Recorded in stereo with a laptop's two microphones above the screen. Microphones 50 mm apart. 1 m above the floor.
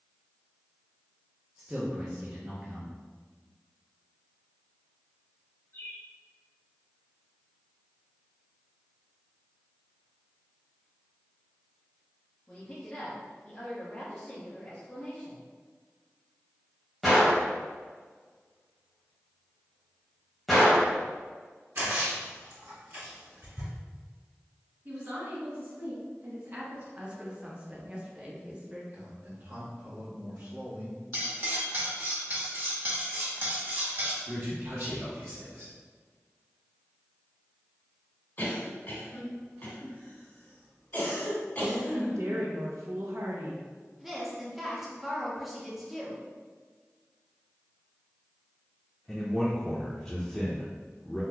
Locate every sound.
1.6 s a man speaking: 30° right (ahead or behind), 0.5 m
5.7 s a bird: 60° left (ahead or behind), 1.6 m
12.5 s a woman speaking: 25° left (ahead or behind), 0.9 m
17.0 s a gunshot: centre (ahead or behind), 1.1 m
21.8 s a splash: 60° right (ahead or behind), 1.9 m
24.9 s a woman speaking: 45° right (ahead or behind), 1.5 m
27.0 s a woman speaking: 20° right (ahead or behind), 0.8 m
28.9 s a man speaking: 60° right (ahead or behind), 1.6 m
31.1 s cutlery clinking: 45° right (ahead or behind), 0.8 m
34.3 s a man speaking: 70° right (ahead or behind), 1.7 m
38.4 s a cough: 45° left (ahead or behind), 1.6 m
41.6 s a woman speaking: 65° right (ahead or behind), 0.5 m
44.0 s a woman speaking: 5° right (ahead or behind), 0.5 m
49.1 s a man speaking: 10° left (ahead or behind), 0.5 m